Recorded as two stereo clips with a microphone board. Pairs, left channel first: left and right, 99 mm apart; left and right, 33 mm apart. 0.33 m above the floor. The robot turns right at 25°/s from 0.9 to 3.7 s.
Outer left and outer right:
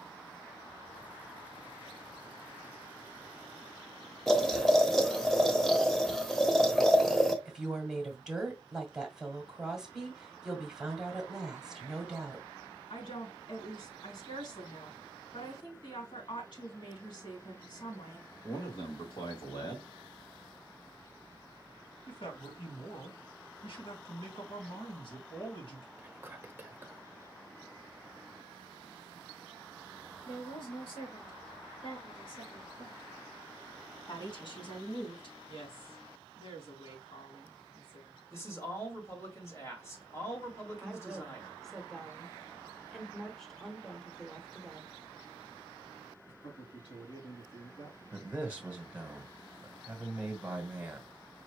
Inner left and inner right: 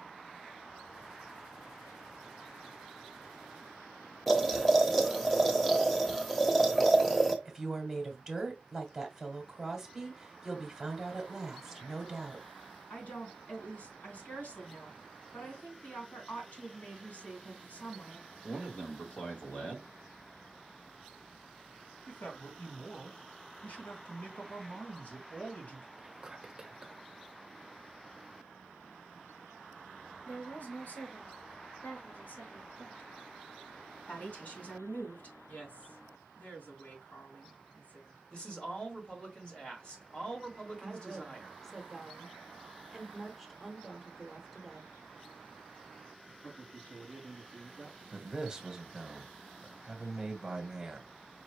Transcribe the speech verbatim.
If you are made of dirt, like that fellow Crosby, you'll be found out at last, no doubt. I don't, at least, I scarcely know. But I think the author ought to have made me save him some way. One of them, replied the lad. If that were immoral, we should have to make up our minds at all education. There was no servant, properly severed. Fatty tissues are removed. Yes, there's a way, Carlin. This is all Republicans ask, all Republicans will, desire, said Darwin, and marched undauntedly off to bed. But this wasn't known, but heaven made by man.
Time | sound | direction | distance
4.3 | boiling | 5° left (ahead or behind) | 1.0 m
7.5 | a woman speaking | 5° right (ahead or behind) | 1.7 m
12.9 | a woman speaking | 55° left (ahead or behind) | 3 m
18.4 | a man speaking | 50° left (ahead or behind) | 2.5 m
22.1 | a man speaking | 60° left (ahead or behind) | 2.0 m
26.0 | whispering | 25° right (ahead or behind) | 0.9 m
30.2 | a woman speaking | 70° left (ahead or behind) | 3.5 m
34.1 | a woman speaking | 60° left (ahead or behind) | 2.5 m
35.5 | a woman speaking | 70° left (ahead or behind) | 4 m
38.3 | a man speaking | 30° left (ahead or behind) | 2 m
40.8 | a woman speaking | 5° left (ahead or behind) | 1.3 m
46.3 | a man speaking | 70° left (ahead or behind) | 3.5 m
48.1 | a man speaking | 15° right (ahead or behind) | 1.4 m